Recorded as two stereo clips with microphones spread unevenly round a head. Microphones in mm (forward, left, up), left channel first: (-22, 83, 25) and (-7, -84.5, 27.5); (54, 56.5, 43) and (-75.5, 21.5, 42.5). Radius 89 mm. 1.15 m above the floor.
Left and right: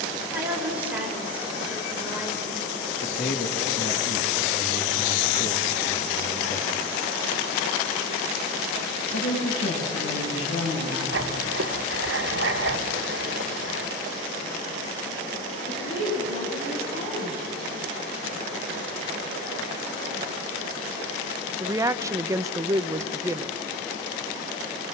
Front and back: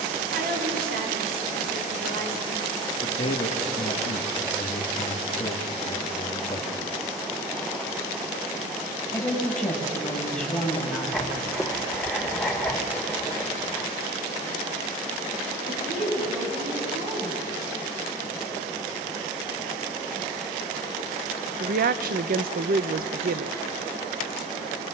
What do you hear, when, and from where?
0.3 s a woman speaking: 165° right, 4 m
3.0 s a man speaking: 65° left, 2.5 m
9.1 s a woman speaking: 100° left, 6.5 m
11.1 s writing: 75° right, 1.4 m
15.7 s a woman speaking: 155° left, 7.5 m
21.6 s a woman speaking: 155° right, 0.8 m